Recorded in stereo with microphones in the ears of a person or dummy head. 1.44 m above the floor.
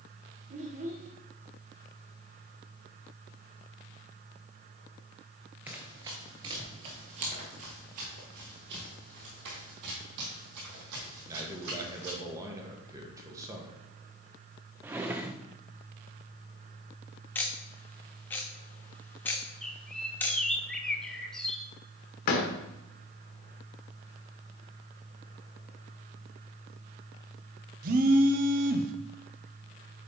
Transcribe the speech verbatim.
Neither would I have Evelina up here till summer.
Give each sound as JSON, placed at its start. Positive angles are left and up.
{"t": 0.5, "sound": "a child speaking", "side_deg": -40, "distance_m": 0.7}
{"t": 5.7, "sound": "running footsteps", "side_deg": -10, "distance_m": 1.7}
{"t": 11.3, "sound": "a man speaking", "side_deg": -20, "distance_m": 1.4}
{"t": 14.8, "sound": "a drawer", "side_deg": -15, "distance_m": 0.6}
{"t": 17.4, "sound": "ticking", "side_deg": 10, "distance_m": 0.8}
{"t": 19.6, "sound": "a bird", "side_deg": 0, "distance_m": 0.8}
{"t": 22.3, "sound": "a door slam", "side_deg": 50, "distance_m": 1.1}
{"t": 27.8, "sound": "a phone buzzing", "side_deg": -45, "distance_m": 0.7}